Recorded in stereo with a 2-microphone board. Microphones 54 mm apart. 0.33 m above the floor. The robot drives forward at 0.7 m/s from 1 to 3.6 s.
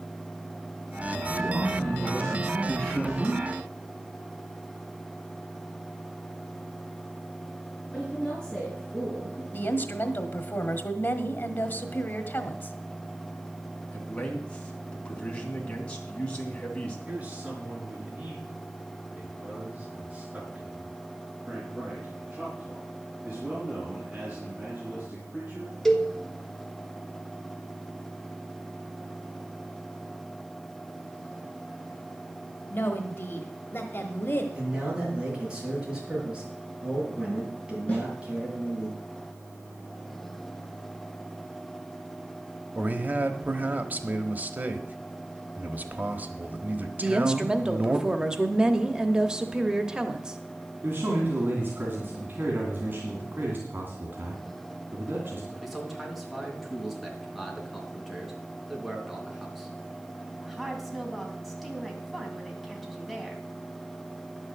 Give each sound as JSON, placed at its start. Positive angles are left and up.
{"t": 1.3, "sound": "a man speaking", "side_deg": 5, "distance_m": 8.0}
{"t": 7.9, "sound": "a woman speaking", "side_deg": 15, "distance_m": 5.0}
{"t": 9.5, "sound": "a woman speaking", "side_deg": 50, "distance_m": 1.4}
{"t": 13.9, "sound": "a man speaking", "side_deg": 25, "distance_m": 2.5}
{"t": 17.1, "sound": "a man speaking", "side_deg": -25, "distance_m": 6.0}
{"t": 21.5, "sound": "a man speaking", "side_deg": -20, "distance_m": 5.0}
{"t": 25.9, "sound": "a cowbell", "side_deg": 5, "distance_m": 1.4}
{"t": 32.7, "sound": "a woman speaking", "side_deg": 45, "distance_m": 1.1}
{"t": 34.5, "sound": "a man speaking", "side_deg": -15, "distance_m": 6.0}
{"t": 37.9, "sound": "a snare drum", "side_deg": 30, "distance_m": 6.5}
{"t": 42.8, "sound": "a man speaking", "side_deg": -35, "distance_m": 1.3}
{"t": 47.0, "sound": "a woman speaking", "side_deg": -15, "distance_m": 0.9}
{"t": 50.8, "sound": "a man speaking", "side_deg": -40, "distance_m": 2.5}
{"t": 55.5, "sound": "a man speaking", "side_deg": 0, "distance_m": 3.5}
{"t": 60.4, "sound": "a woman speaking", "side_deg": 0, "distance_m": 3.0}